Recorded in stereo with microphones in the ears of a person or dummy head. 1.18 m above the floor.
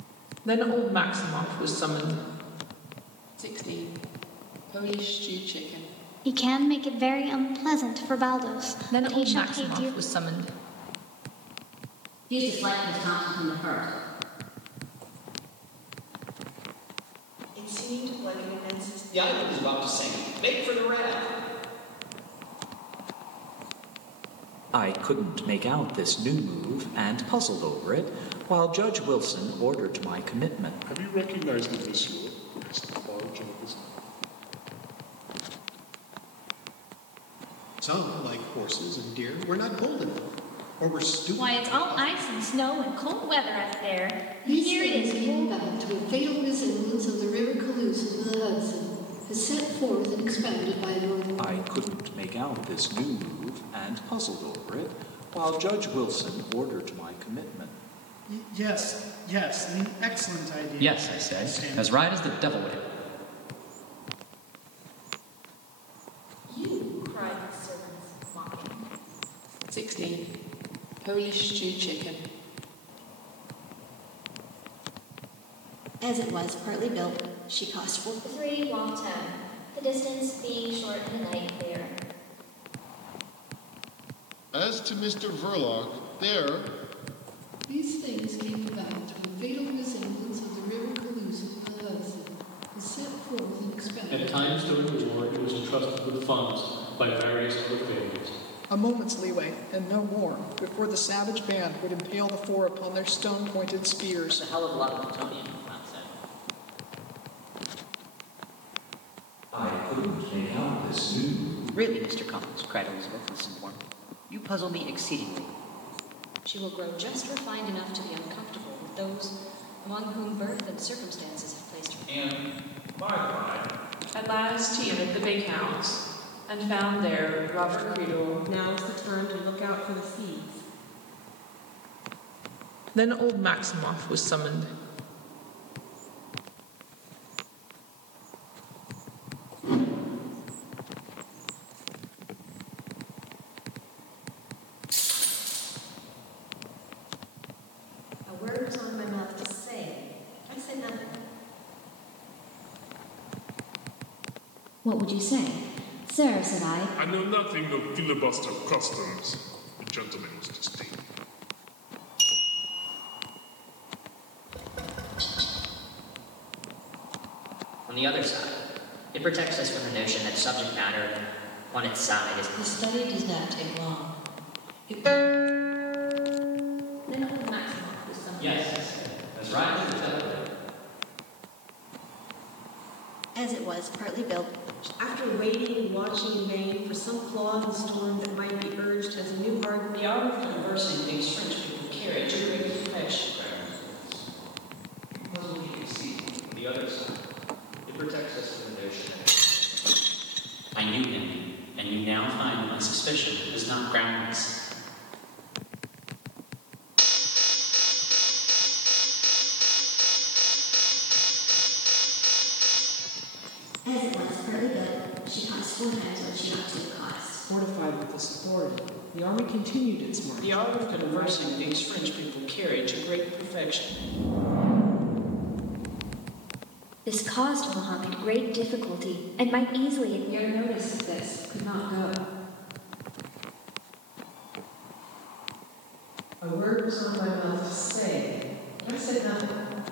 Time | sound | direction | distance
0.5 | a woman speaking | 15° right (ahead or behind) | 1.5 m
3.4 | a woman speaking | 20° left (ahead or behind) | 1.4 m
6.2 | a woman speaking | centre (ahead or behind) | 0.6 m
8.9 | a woman speaking | 90° right | 0.6 m
12.3 | a woman speaking | 45° right (ahead or behind) | 2 m
17.6 | a woman speaking | 35° left (ahead or behind) | 4 m
19.1 | a man speaking | 35° left (ahead or behind) | 4.5 m
24.7 | a man speaking | 55° right (ahead or behind) | 0.6 m
30.9 | a man speaking | 40° left (ahead or behind) | 0.9 m
37.8 | a man speaking | 60° left (ahead or behind) | 1.3 m
41.4 | a woman speaking | centre (ahead or behind) | 1.3 m
44.5 | a woman speaking | 5° left (ahead or behind) | 3.5 m
51.4 | a man speaking | 15° right (ahead or behind) | 0.7 m
58.3 | a man speaking | 45° right (ahead or behind) | 1.4 m
60.8 | a man speaking | 80° right | 0.6 m
66.5 | a woman speaking | 35° left (ahead or behind) | 3.5 m
69.7 | a woman speaking | 10° right (ahead or behind) | 1.1 m
76.0 | a woman speaking | 25° right (ahead or behind) | 0.9 m
78.2 | a woman speaking | 10° right (ahead or behind) | 3.5 m
84.5 | a man speaking | 40° left (ahead or behind) | 0.5 m
87.7 | a woman speaking | 40° right (ahead or behind) | 2.5 m
94.1 | a man speaking | 20° left (ahead or behind) | 2.5 m
98.7 | a woman speaking | 35° left (ahead or behind) | 0.5 m
104.3 | a man speaking | centre (ahead or behind) | 2.5 m
109.5 | a man speaking | 30° left (ahead or behind) | 4 m
111.8 | a man speaking | 5° right (ahead or behind) | 0.8 m
116.5 | a woman speaking | 20° right (ahead or behind) | 1.4 m
122.1 | a man speaking | 15° right (ahead or behind) | 4 m
124.1 | a woman speaking | 5° right (ahead or behind) | 3 m
128.5 | a woman speaking | 65° left (ahead or behind) | 1.4 m
132.9 | a woman speaking | 65° right (ahead or behind) | 0.6 m
139.6 | a whoosh | 25° left (ahead or behind) | 2.5 m
144.9 | a dropped coin | 5° left (ahead or behind) | 5.5 m
148.3 | a woman speaking | 35° right (ahead or behind) | 3.5 m
154.8 | a woman speaking | 25° left (ahead or behind) | 0.7 m
157.0 | a man speaking | 65° left (ahead or behind) | 1.1 m
162.2 | a clink | 25° right (ahead or behind) | 2 m
164.5 | tapping | 30° right (ahead or behind) | 1.3 m
167.9 | a man speaking | 10° right (ahead or behind) | 1.8 m
172.6 | a woman speaking | 40° right (ahead or behind) | 4.5 m
175.1 | a guitar | 15° right (ahead or behind) | 4.5 m
177.1 | a woman speaking | 20° left (ahead or behind) | 2 m
178.4 | a man speaking | 40° left (ahead or behind) | 3.5 m
183.3 | a woman speaking | centre (ahead or behind) | 1.1 m
185.0 | a woman speaking | 60° left (ahead or behind) | 2.5 m
189.9 | a woman speaking | 25° right (ahead or behind) | 3 m
192.3 | a man speaking | 30° left (ahead or behind) | 5.5 m
196.5 | a man speaking | 45° left (ahead or behind) | 1.6 m
199.3 | a rattle | 5° right (ahead or behind) | 0.6 m
200.8 | a man speaking | 40° left (ahead or behind) | 4 m
207.0 | an alarm | 5° left (ahead or behind) | 1.5 m
213.8 | a woman speaking | 60° left (ahead or behind) | 2.5 m
217.5 | a woman speaking | 65° left (ahead or behind) | 2 m
220.4 | a woman speaking | 40° left (ahead or behind) | 2.0 m
223.9 | a whoosh | 35° right (ahead or behind) | 2.5 m
227.1 | a woman speaking | centre (ahead or behind) | 1.6 m
230.3 | a woman speaking | 25° left (ahead or behind) | 2.0 m
236.4 | a woman speaking | 40° left (ahead or behind) | 5 m